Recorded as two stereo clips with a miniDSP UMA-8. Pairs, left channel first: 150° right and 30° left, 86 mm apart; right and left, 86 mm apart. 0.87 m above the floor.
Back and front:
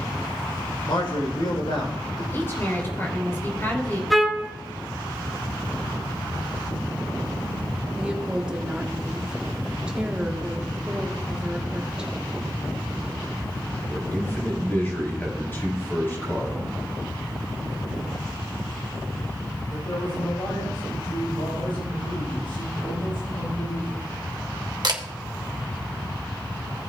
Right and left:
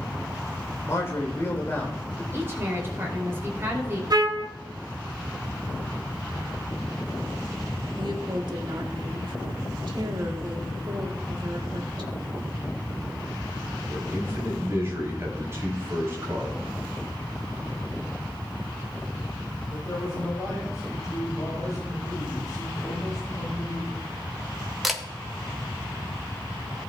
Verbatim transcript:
Marjorie, wheel them out. Each marriage partner must be proud of the... Leopold did not move. Terror was filled over her heart. Infinite misery had the two first cardinal. But there was an alliance of two laws and conclusions.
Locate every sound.
0.9 s a man speaking: 145° right, 3.5 m; by 2.2 s 160° right, 3.5 m
2.3 s a woman speaking: 150° left, 4 m
4.1 s a trumpet: 120° left, 1.2 m
8.0 s a woman speaking: 110° left, 1.7 m
13.9 s a man speaking: 145° left, 5 m
19.7 s a man speaking: 140° right, 5.5 m
24.8 s a camera shutter: straight ahead, 1.3 m